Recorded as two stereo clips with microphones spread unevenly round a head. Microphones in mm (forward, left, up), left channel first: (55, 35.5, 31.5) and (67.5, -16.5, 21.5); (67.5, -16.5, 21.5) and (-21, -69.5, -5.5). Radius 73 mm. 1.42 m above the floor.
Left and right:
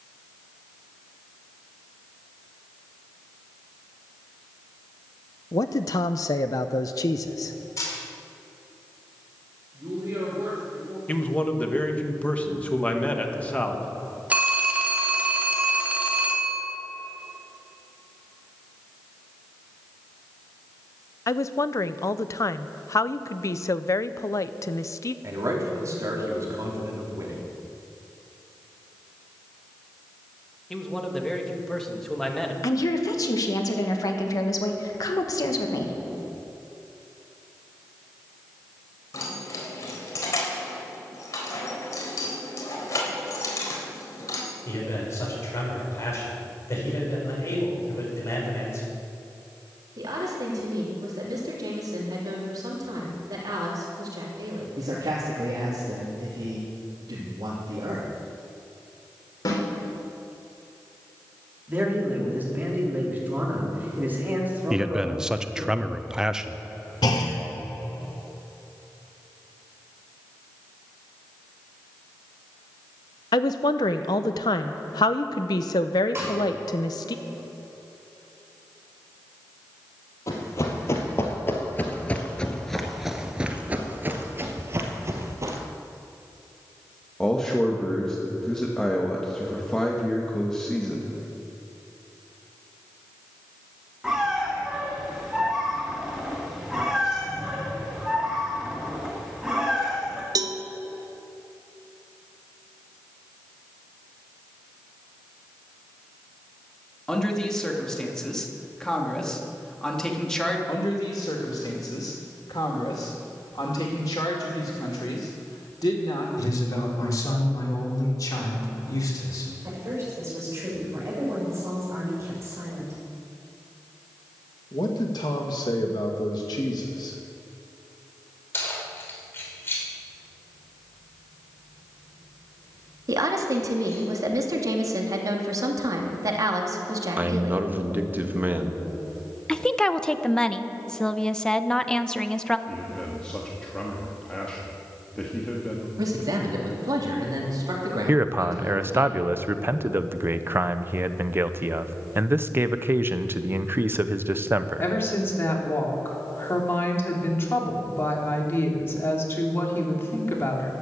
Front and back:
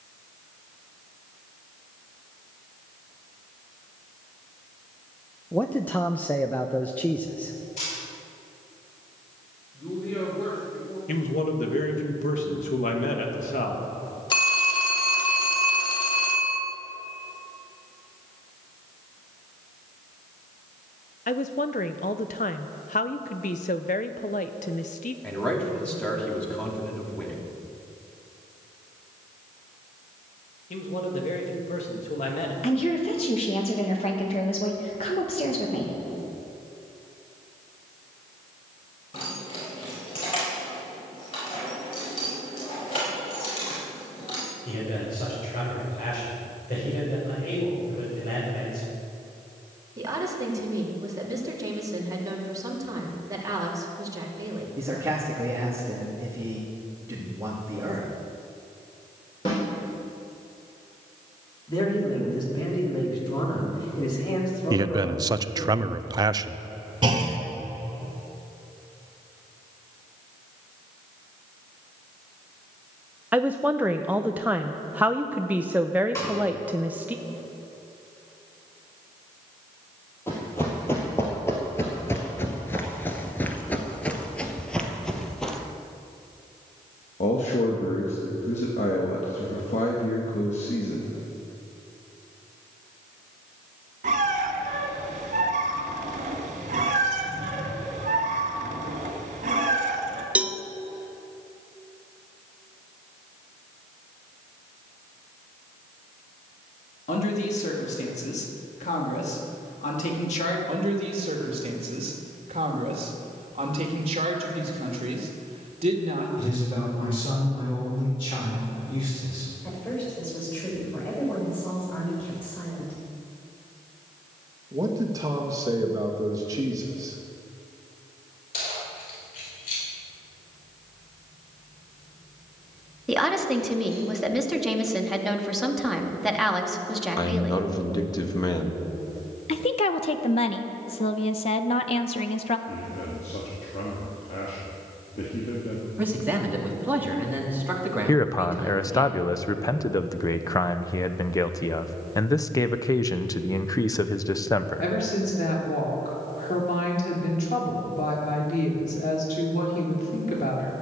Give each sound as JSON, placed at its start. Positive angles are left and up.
{"t": 5.5, "sound": "a man speaking", "azimuth_deg": 105, "distance_m": 0.6}
{"t": 7.8, "sound": "a camera shutter", "azimuth_deg": 80, "distance_m": 5.5}
{"t": 9.7, "sound": "a woman speaking", "azimuth_deg": -40, "distance_m": 5.0}
{"t": 11.1, "sound": "a man speaking", "azimuth_deg": 35, "distance_m": 2.0}
{"t": 14.3, "sound": "a phone ringing", "azimuth_deg": -10, "distance_m": 3.0}
{"t": 21.3, "sound": "a woman speaking", "azimuth_deg": 70, "distance_m": 0.6}
{"t": 25.2, "sound": "a man speaking", "azimuth_deg": -45, "distance_m": 4.0}
{"t": 30.7, "sound": "a man speaking", "azimuth_deg": 20, "distance_m": 2.5}
{"t": 32.6, "sound": "a woman speaking", "azimuth_deg": 85, "distance_m": 2.0}
{"t": 39.1, "sound": "keys jangling", "azimuth_deg": 85, "distance_m": 4.0}
{"t": 44.6, "sound": "a man speaking", "azimuth_deg": 70, "distance_m": 6.5}
{"t": 50.0, "sound": "a woman speaking", "azimuth_deg": -90, "distance_m": 3.5}
{"t": 54.8, "sound": "a man speaking", "azimuth_deg": -85, "distance_m": 3.5}
{"t": 59.5, "sound": "a snare drum", "azimuth_deg": 90, "distance_m": 4.0}
{"t": 61.7, "sound": "a man speaking", "azimuth_deg": -20, "distance_m": 4.5}
{"t": 64.7, "sound": "a man speaking", "azimuth_deg": -145, "distance_m": 0.6}
{"t": 67.0, "sound": "a clunk", "azimuth_deg": 150, "distance_m": 1.1}
{"t": 73.3, "sound": "a woman speaking", "azimuth_deg": 130, "distance_m": 0.7}
{"t": 76.2, "sound": "a snare drum", "azimuth_deg": -30, "distance_m": 6.5}
{"t": 80.3, "sound": "running footsteps", "azimuth_deg": 95, "distance_m": 3.0}
{"t": 87.2, "sound": "a man speaking", "azimuth_deg": 25, "distance_m": 1.8}
{"t": 94.0, "sound": "a squeak", "azimuth_deg": -170, "distance_m": 2.0}
{"t": 100.3, "sound": "a cowbell", "azimuth_deg": -70, "distance_m": 0.9}
{"t": 107.1, "sound": "a man speaking", "azimuth_deg": 25, "distance_m": 3.0}
{"t": 110.7, "sound": "a man speaking", "azimuth_deg": 160, "distance_m": 2.0}
{"t": 116.4, "sound": "a man speaking", "azimuth_deg": 90, "distance_m": 4.5}
{"t": 119.6, "sound": "a woman speaking", "azimuth_deg": -35, "distance_m": 6.5}
{"t": 124.7, "sound": "a man speaking", "azimuth_deg": 140, "distance_m": 1.7}
{"t": 128.5, "sound": "keys jangling", "azimuth_deg": 55, "distance_m": 4.5}
{"t": 133.1, "sound": "a woman speaking", "azimuth_deg": -60, "distance_m": 2.0}
{"t": 137.2, "sound": "a man speaking", "azimuth_deg": -20, "distance_m": 1.5}
{"t": 139.5, "sound": "a woman speaking", "azimuth_deg": 30, "distance_m": 0.8}
{"t": 142.7, "sound": "a man speaking", "azimuth_deg": 35, "distance_m": 2.0}
{"t": 146.0, "sound": "a man speaking", "azimuth_deg": -75, "distance_m": 3.5}
{"t": 148.1, "sound": "a man speaking", "azimuth_deg": -30, "distance_m": 0.9}
{"t": 154.8, "sound": "a woman speaking", "azimuth_deg": 60, "distance_m": 3.0}